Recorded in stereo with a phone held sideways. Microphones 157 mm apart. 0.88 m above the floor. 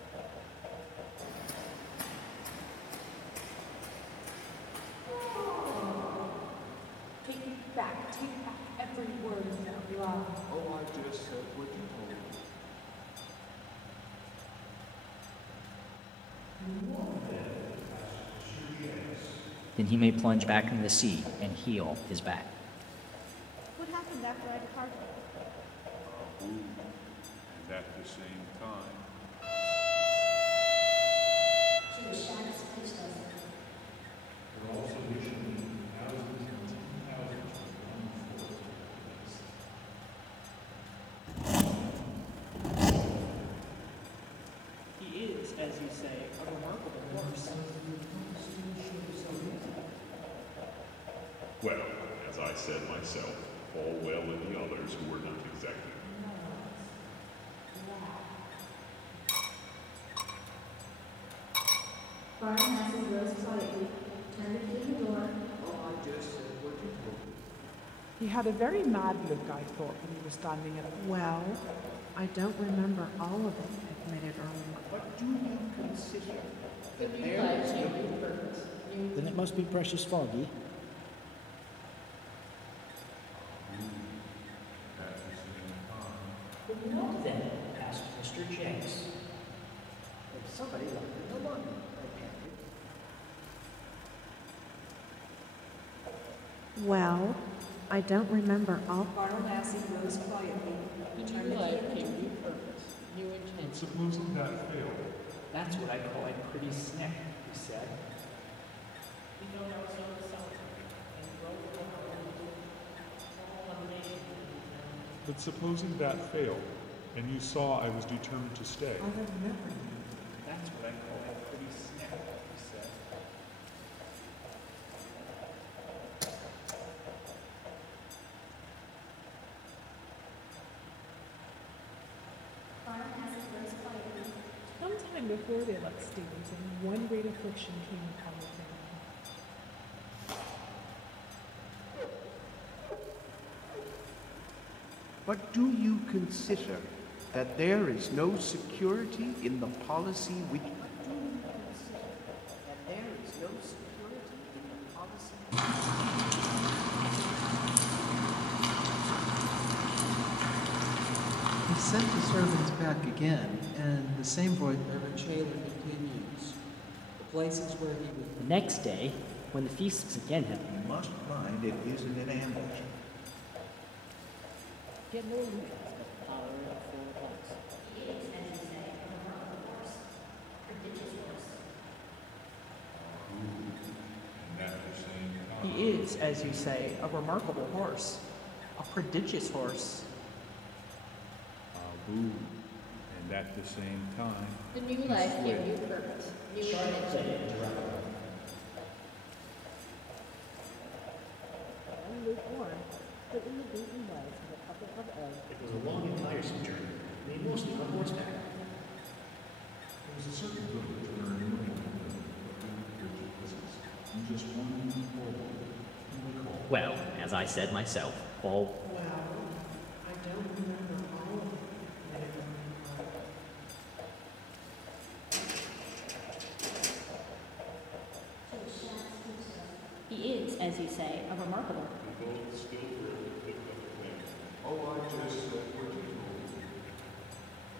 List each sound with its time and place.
1.2 s footsteps: 65° left (ahead or behind), 2.5 m; by 5.9 s 40° left (ahead or behind), 5 m
5.0 s a squeak: 10° left (ahead or behind), 6 m
7.2 s a woman speaking: 25° left (ahead or behind), 2 m
10.5 s a man speaking: 25° left (ahead or behind), 1.4 m
16.6 s a man speaking: 70° left (ahead or behind), 6 m
19.8 s a man speaking: 5° right (ahead or behind), 0.5 m
23.8 s a woman speaking: 40° left (ahead or behind), 1.0 m
26.1 s a man speaking: centre (ahead or behind), 1.3 m
29.4 s a violin: 5° left (ahead or behind), 0.7 m
31.9 s a woman speaking: 10° left (ahead or behind), 6 m
34.5 s a man speaking: 80° left, 4.5 m
41.3 s a zipper: 5° right (ahead or behind), 1.3 m
45.0 s a woman speaking: 45° left (ahead or behind), 1.5 m
47.0 s a man speaking: 75° left (ahead or behind), 4.5 m
51.6 s a man speaking: 55° left (ahead or behind), 1.3 m
56.0 s a woman speaking: 80° left, 2.5 m
59.3 s cutlery clinking: 10° left (ahead or behind), 0.5 m
62.4 s a woman speaking: 25° right (ahead or behind), 2.5 m
65.6 s a man speaking: 20° right (ahead or behind), 3 m
68.2 s a woman speaking: 10° right (ahead or behind), 0.7 m
71.0 s a woman speaking: 15° left (ahead or behind), 0.8 m
74.9 s a man speaking: 65° left (ahead or behind), 2.0 m
76.9 s a woman speaking: 40° left (ahead or behind), 4 m
79.2 s a man speaking: 45° left (ahead or behind), 0.5 m
83.3 s a man speaking: 25° right (ahead or behind), 1.9 m
86.7 s a man speaking: 75° left (ahead or behind), 3.5 m
90.3 s a man speaking: 10° left (ahead or behind), 2.5 m
96.8 s a woman speaking: 15° right (ahead or behind), 0.5 m
99.2 s a woman speaking: 45° left (ahead or behind), 2 m
101.1 s a woman speaking: 35° right (ahead or behind), 1.0 m
103.6 s a man speaking: 40° left (ahead or behind), 2 m
105.5 s a man speaking: 35° left (ahead or behind), 2 m
109.4 s a man speaking: 55° left (ahead or behind), 4.5 m
115.2 s a man speaking: 45° left (ahead or behind), 0.8 m
119.0 s a woman speaking: 35° right (ahead or behind), 1.5 m
120.5 s a man speaking: 60° left (ahead or behind), 2.0 m
126.2 s a squeak: 25° right (ahead or behind), 0.7 m
132.8 s a woman speaking: 25° left (ahead or behind), 5 m
134.8 s a woman speaking: 55° right (ahead or behind), 0.5 m
140.1 s tearing paper: 5° right (ahead or behind), 4.5 m
141.8 s a squeak: 5° right (ahead or behind), 1.1 m
145.3 s a man speaking: 5° left (ahead or behind), 0.6 m
150.8 s a man speaking: 25° left (ahead or behind), 1.6 m
155.5 s frying: 35° right (ahead or behind), 1.8 m
161.7 s a woman speaking: centre (ahead or behind), 1.0 m
164.9 s a woman speaking: 40° right (ahead or behind), 1.2 m
168.4 s a man speaking: 5° right (ahead or behind), 0.6 m
170.7 s a man speaking: 50° left (ahead or behind), 1.3 m
175.1 s a man speaking: 60° right (ahead or behind), 0.7 m
177.8 s a woman speaking: 75° left (ahead or behind), 4 m
182.9 s a man speaking: 70° left (ahead or behind), 4 m
185.6 s a woman speaking: 20° left (ahead or behind), 0.8 m
191.7 s a man speaking: 65° left (ahead or behind), 0.6 m
194.6 s a woman speaking: 70° left (ahead or behind), 1.8 m
196.6 s a man speaking: 35° left (ahead or behind), 3 m
202.0 s a woman speaking: 25° left (ahead or behind), 0.7 m
205.5 s a man speaking: 80° left, 3 m
210.1 s a man speaking: 25° left (ahead or behind), 4.5 m
216.7 s a man speaking: centre (ahead or behind), 0.6 m
218.8 s a woman speaking: 60° left (ahead or behind), 3 m
225.3 s a cupboard door: 55° right (ahead or behind), 0.6 m
228.4 s a woman speaking: 35° left (ahead or behind), 4 m
230.1 s a woman speaking: 35° right (ahead or behind), 1.0 m
232.0 s a man speaking: 70° left (ahead or behind), 3 m
234.6 s a man speaking: 35° left (ahead or behind), 4.5 m